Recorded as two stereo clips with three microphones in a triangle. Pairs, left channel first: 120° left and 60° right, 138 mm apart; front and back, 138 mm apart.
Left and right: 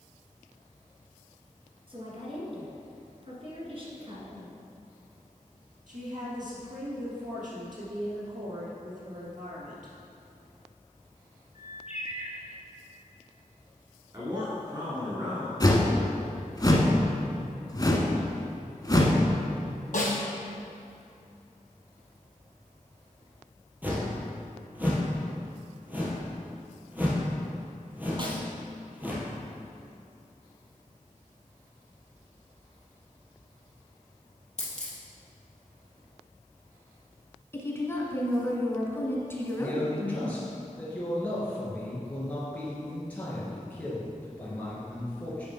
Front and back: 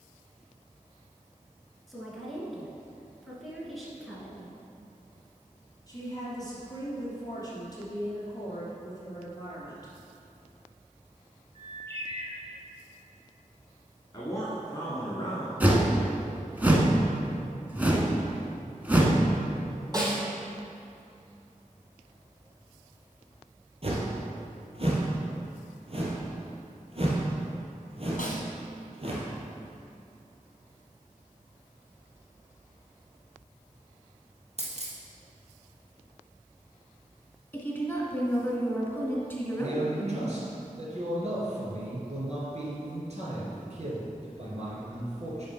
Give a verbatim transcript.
So I got in again, for fear he should come at me. She had the supreme good fortune to be in accord with her environment. I weren't prowling around. If you do not bring over your opponent to your own... I only trust that your love for me will not be entirely killed by my unfortunate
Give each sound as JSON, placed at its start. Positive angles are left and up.
{"t": 1.9, "sound": "a woman speaking", "azimuth_deg": -90, "distance_m": 2.5}
{"t": 5.9, "sound": "a woman speaking", "azimuth_deg": -60, "distance_m": 3.0}
{"t": 11.6, "sound": "a bird", "azimuth_deg": 140, "distance_m": 1.7}
{"t": 14.1, "sound": "a man speaking", "azimuth_deg": -40, "distance_m": 1.7}
{"t": 15.6, "sound": "a whoosh", "azimuth_deg": 115, "distance_m": 1.2}
{"t": 19.9, "sound": "a snare drum", "azimuth_deg": 120, "distance_m": 1.9}
{"t": 23.8, "sound": "a whoosh", "azimuth_deg": -135, "distance_m": 2.0}
{"t": 28.2, "sound": "a snare drum", "azimuth_deg": -10, "distance_m": 1.4}
{"t": 34.6, "sound": "a dropped coin", "azimuth_deg": 150, "distance_m": 2.0}
{"t": 37.5, "sound": "a woman speaking", "azimuth_deg": 65, "distance_m": 1.6}
{"t": 39.6, "sound": "a man speaking", "azimuth_deg": -160, "distance_m": 3.0}